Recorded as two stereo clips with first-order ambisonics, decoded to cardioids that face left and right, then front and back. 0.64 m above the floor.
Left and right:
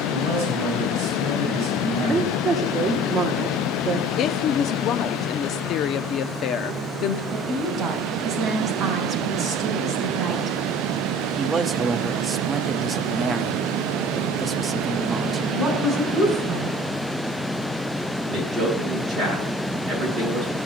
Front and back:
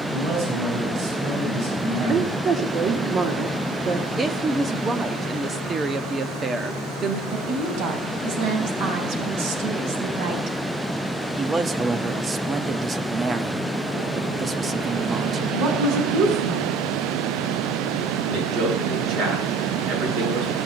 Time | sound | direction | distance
0.1 | a man speaking | 135° right | 8.5 m
2.1 | a woman speaking | 150° right | 1.3 m
4.2 | a woman speaking | 110° left | 0.8 m
7.3 | a woman speaking | 160° right | 3.5 m
11.4 | a man speaking | 135° right | 0.7 m
15.5 | a woman speaking | 170° right | 6 m
18.2 | a man speaking | 155° right | 10 m